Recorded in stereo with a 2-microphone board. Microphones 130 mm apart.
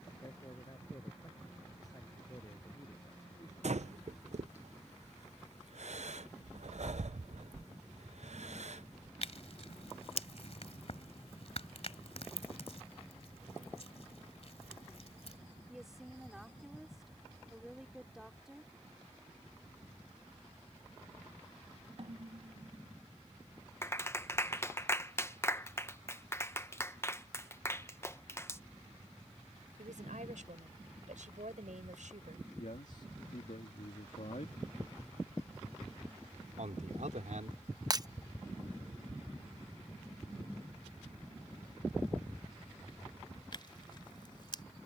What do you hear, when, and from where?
0.2 s a man speaking: 30° left (ahead or behind)
3.6 s breathing: 65° right (ahead or behind)
9.2 s tearing paper: 55° left (ahead or behind)
15.7 s a woman speaking: centre (ahead or behind)
22.0 s a snare drum: 60° right (ahead or behind)
23.8 s a clap: 20° left (ahead or behind)
29.8 s a woman speaking: 85° right
32.6 s a man speaking: 75° left (ahead or behind)
36.6 s a man speaking: 80° right
37.9 s breaking glass: 30° right (ahead or behind)
43.5 s tearing paper: 40° left (ahead or behind)